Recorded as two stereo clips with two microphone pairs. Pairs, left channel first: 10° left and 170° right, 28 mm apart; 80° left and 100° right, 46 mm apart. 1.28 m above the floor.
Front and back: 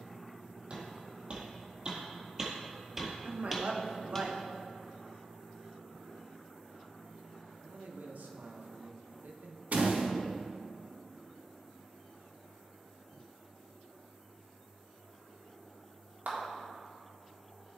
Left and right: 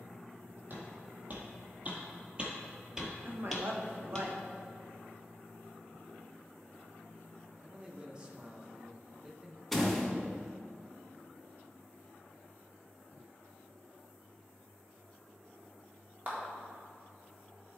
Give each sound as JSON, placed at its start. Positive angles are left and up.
{"t": 0.7, "sound": "footsteps", "azimuth_deg": -130, "distance_m": 1.9}
{"t": 3.2, "sound": "a woman speaking", "azimuth_deg": -140, "distance_m": 1.0}
{"t": 7.6, "sound": "a man speaking", "azimuth_deg": -170, "distance_m": 1.0}
{"t": 9.7, "sound": "a door slam", "azimuth_deg": 165, "distance_m": 1.4}
{"t": 16.3, "sound": "a clap", "azimuth_deg": -155, "distance_m": 1.9}